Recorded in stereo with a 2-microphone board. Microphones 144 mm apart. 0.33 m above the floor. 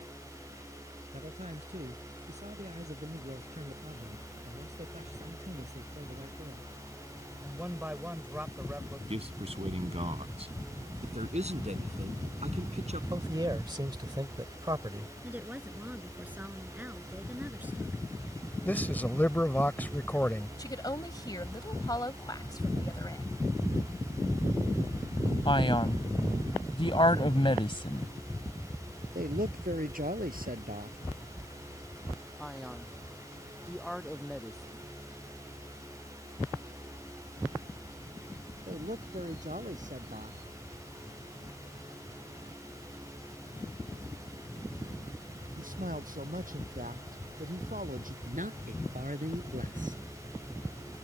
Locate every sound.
1.1 s a man speaking: 50° right (ahead or behind)
7.4 s a man speaking: 15° right (ahead or behind)
9.1 s a man speaking: 45° right (ahead or behind)
11.0 s a man speaking: 50° right (ahead or behind)
13.1 s a man speaking: 30° right (ahead or behind)
15.2 s a woman speaking: 10° right (ahead or behind)
18.7 s a man speaking: 10° left (ahead or behind)
20.6 s a woman speaking: 30° left (ahead or behind)
25.4 s a man speaking: 35° left (ahead or behind)
29.1 s a man speaking: 80° right
32.4 s a man speaking: centre (ahead or behind)
38.7 s a man speaking: 60° right (ahead or behind)
45.6 s a man speaking: 70° right (ahead or behind)
48.2 s a man speaking: 65° right (ahead or behind)